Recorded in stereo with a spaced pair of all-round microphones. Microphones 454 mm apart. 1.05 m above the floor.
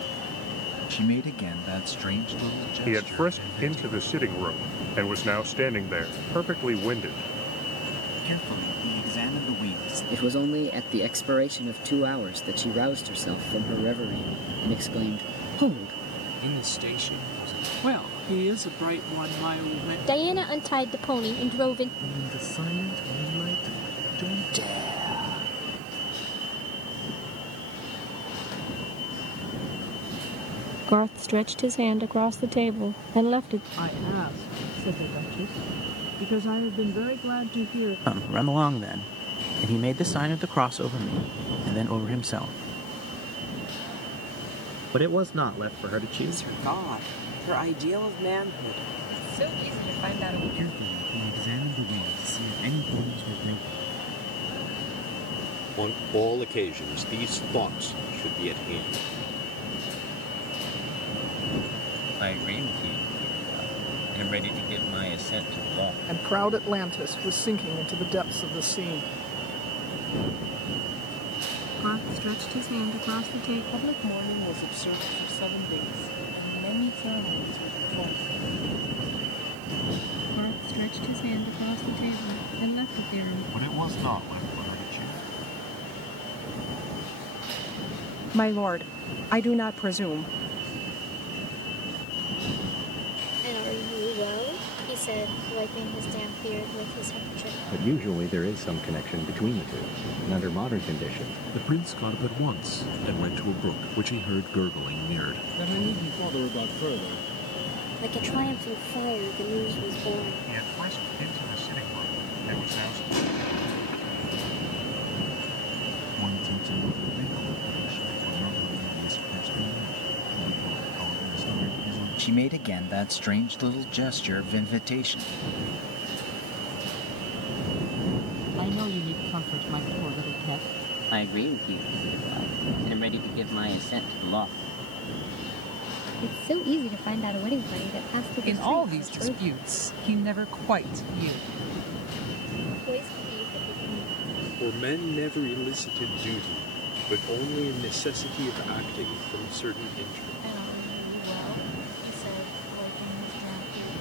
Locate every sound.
0.9 s a man speaking: 60° left (ahead or behind); by 3.9 s 80° left
2.9 s a man speaking: 5° right (ahead or behind)
8.2 s a man speaking: 55° left (ahead or behind)
10.1 s a man speaking: 25° right (ahead or behind)
16.4 s a man speaking: 70° right (ahead or behind)
17.8 s a woman speaking: 35° right (ahead or behind)
20.1 s a woman speaking: 10° left (ahead or behind)
22.0 s a man speaking: centre (ahead or behind)
24.5 s whispering: 10° right (ahead or behind)
30.9 s a woman speaking: 15° right (ahead or behind)
33.8 s a woman speaking: 35° right (ahead or behind)
38.1 s a man speaking: centre (ahead or behind)
44.9 s a man speaking: 30° right (ahead or behind)
46.2 s a woman speaking: 50° right (ahead or behind)
49.1 s a woman speaking: 65° left (ahead or behind)
50.5 s a man speaking: 50° right (ahead or behind)
55.8 s a man speaking: 20° left (ahead or behind)
62.2 s a man speaking: 20° right (ahead or behind)
66.1 s a woman speaking: 5° right (ahead or behind)
71.8 s a woman speaking: 35° right (ahead or behind)
73.7 s a woman speaking: 75° left (ahead or behind)
80.3 s a woman speaking: 45° left (ahead or behind)
83.5 s a man speaking: 50° left (ahead or behind)
88.3 s a woman speaking: 5° left (ahead or behind)
93.4 s a woman speaking: 15° left (ahead or behind)
97.7 s a man speaking: centre (ahead or behind)
101.5 s a man speaking: 35° left (ahead or behind)
105.5 s a man speaking: 25° left (ahead or behind)
108.0 s a woman speaking: 20° left (ahead or behind)
110.5 s a man speaking: 50° left (ahead or behind)
113.1 s an explosion: 65° left (ahead or behind)
116.2 s a man speaking: 60° right (ahead or behind)
122.2 s a man speaking: 80° left
128.6 s a woman speaking: 10° right (ahead or behind)
131.1 s a man speaking: 55° left (ahead or behind)
136.2 s a woman speaking: 15° left (ahead or behind)
138.4 s a woman speaking: 60° right (ahead or behind)
142.9 s a woman speaking: 20° right (ahead or behind)
144.6 s a man speaking: 25° left (ahead or behind)
150.4 s a woman speaking: 60° right (ahead or behind)